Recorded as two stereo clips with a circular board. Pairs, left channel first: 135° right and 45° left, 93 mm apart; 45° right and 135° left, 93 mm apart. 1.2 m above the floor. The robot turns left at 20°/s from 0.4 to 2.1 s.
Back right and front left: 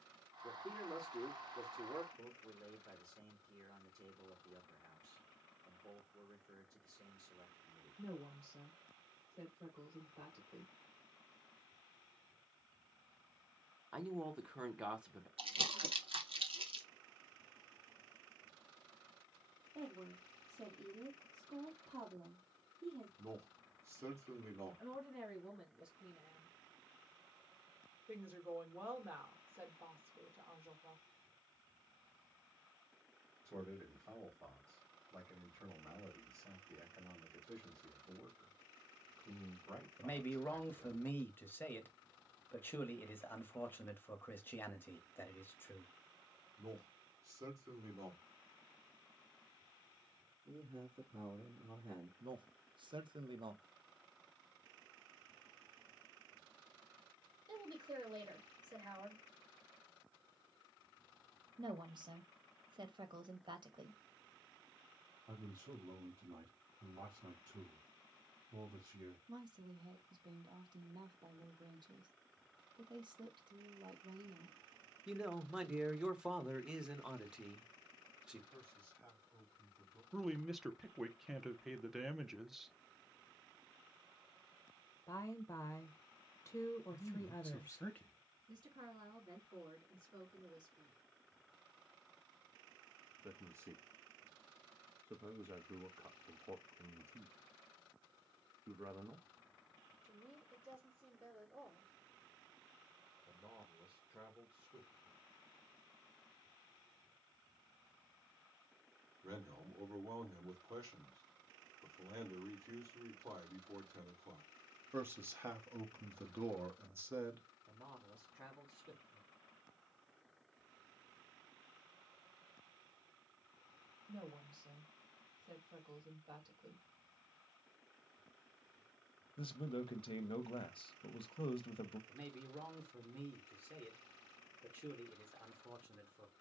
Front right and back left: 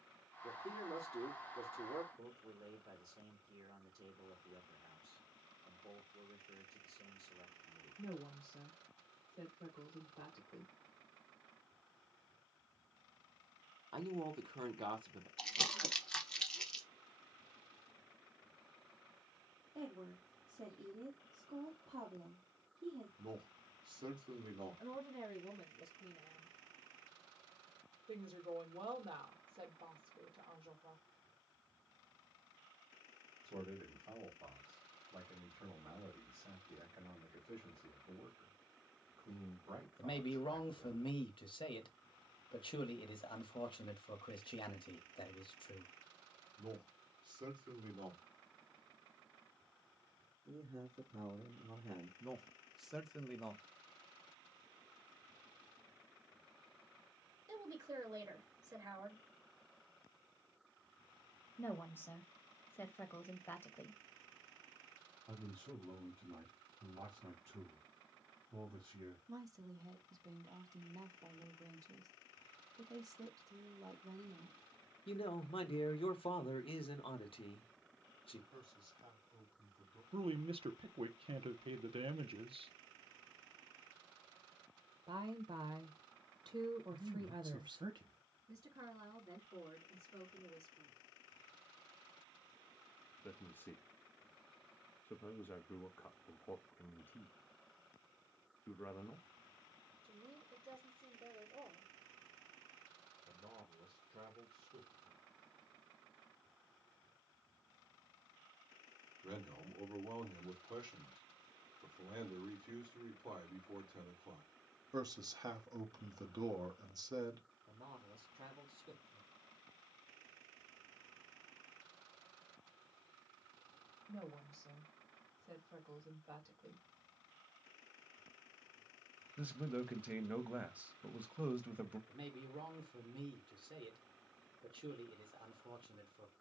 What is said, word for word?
What Peter must do was to work. Both were laid by the same peer on the table of the upper house, and both were referred to the same select committee. No one, sir, said Freckles emphatically. I knew all the current gossip about Edward, said Edith, scold Pablo. He has... No, certainly not. An ordinary woman was Queen Anne. Things are going well now, said Bosco to Enjolras. Sordid and foul thoughts, like an eternal malady, sap the economic efficiency of the worker. Clean, bright thoughts. It may be wrong for me to say it, but surely it is unfortunate for Christianity that it is true. No, certainly not. We have the power in our hands. No, certainly not. It will be clearer later, said Howard. No one, sir, said Freckles emphatically. I've been so lonely tonight, and last night too. All this year. My silly head was brained often enough by low branches, but they slipped through like running out. You know, my dear, your father is an oddity. She Persis half opened the door. Surely Mister Pickwick can't have paid the damages. By and by, two or three mm, others. So Mister Carlyle bent forward and spoke in a whisper. Let me see. Suppose I brew a cup of hot green tea. You'd rather not? To me, it doesn't seem better at all. The Nautilus traveled swiftly. Redhelm overwhelmed him with questions, but Philander refused to reply before ten o'clock. Persis half opened the door and said, The Nautilus traveled swiftly. No one, sir, said Freckles emphatically. This window contained no glass, but was closed with a... Br- it may be wrong for me to say it, but surely it is unfortunate for...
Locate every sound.
0.4 s a man speaking: 155° left, 3 m; by 2.1 s 120° left, 3 m
2.2 s a man speaking: 95° left, 3 m
8.0 s a woman speaking: 100° left, 2.5 m
13.9 s a man speaking: 125° left, 0.9 m
15.4 s crumpling: 40° left, 0.7 m
19.8 s a woman speaking: 105° left, 1.3 m
23.2 s a man speaking: 105° left, 1.4 m
24.8 s a woman speaking: 125° left, 1.9 m
28.1 s a woman speaking: 115° left, 1.3 m
33.5 s a man speaking: 95° left, 3 m
40.0 s a man speaking: 65° right, 0.8 m
46.6 s a man speaking: 100° left, 1.7 m
50.5 s a man speaking: 85° left, 2.5 m
52.2 s a man speaking: 50° left, 0.7 m
57.5 s a woman speaking: 85° left, 1.5 m
61.6 s a woman speaking: 20° left, 0.9 m
65.3 s a man speaking: 90° left, 2 m
69.3 s a woman speaking: 85° left, 1.0 m
75.1 s a man speaking: 35° right, 0.8 m
78.5 s a man speaking: 115° left, 2.5 m
80.1 s a man speaking: 130° left, 0.5 m
85.1 s a woman speaking: 165° left, 0.7 m
86.9 s a man speaking: 155° left, 1.1 m
88.5 s a woman speaking: 90° left, 2.5 m
93.2 s a man speaking: 10° left, 0.5 m
100.0 s a woman speaking: 115° left, 3 m
103.3 s a man speaking: 120° left, 1.4 m
109.2 s a man speaking: 100° left, 1.7 m
114.9 s a man speaking: 105° left, 0.9 m
117.7 s a man speaking: 115° left, 2.5 m
124.1 s a woman speaking: 80° left, 1.5 m
129.4 s a man speaking: 150° right, 0.7 m
132.1 s a man speaking: 110° left, 1.4 m